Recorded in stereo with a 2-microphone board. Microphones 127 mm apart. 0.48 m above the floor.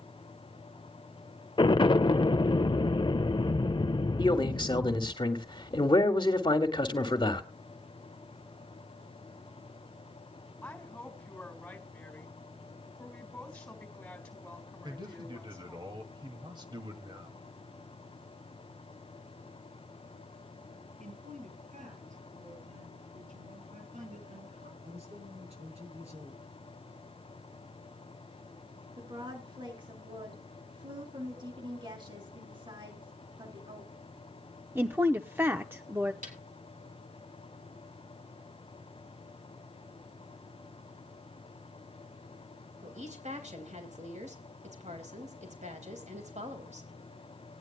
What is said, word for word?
He only excelled in his strength, and where was he to find a customer for that? I hope you are right, Mary, for we both shall be glad to welcome our dear ones. And if he did it at all, he must do it now. In point of fact, I find it uncomfortable. I was only twenty years old. The broad flakes of wood flew from the deepening gashes in the sides of the oak. In point of fact, Lord... Well, each faction had its leaders, its partisans, its badges, and its followers.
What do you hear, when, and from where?
1.6 s an explosion: 40° left (ahead or behind), 0.6 m
4.2 s a man speaking: 35° left (ahead or behind), 1.8 m
10.6 s a woman speaking: 10° left (ahead or behind), 4.5 m
14.8 s a man speaking: 35° right (ahead or behind), 2 m
21.0 s a woman speaking: 80° right, 9 m
24.8 s a man speaking: 55° right (ahead or behind), 7.5 m
29.0 s a woman speaking: 40° right (ahead or behind), 5.5 m
34.8 s a woman speaking: 20° right (ahead or behind), 0.8 m
36.2 s a snare drum: 85° right, 3 m
42.8 s a woman speaking: 65° right (ahead or behind), 3.5 m